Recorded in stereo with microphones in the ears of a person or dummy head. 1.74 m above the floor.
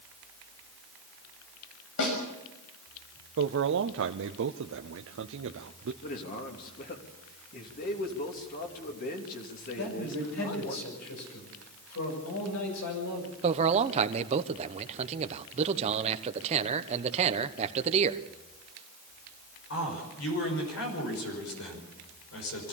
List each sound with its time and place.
2.0 s a snare drum: 80° left, 6 m
3.4 s a man speaking: 65° right (ahead or behind), 0.7 m
6.0 s a man speaking: 50° left (ahead or behind), 3 m
9.8 s a man speaking: 85° left, 6.5 m
13.4 s a man speaking: 35° right (ahead or behind), 0.9 m
19.7 s a man speaking: 75° left (ahead or behind), 6 m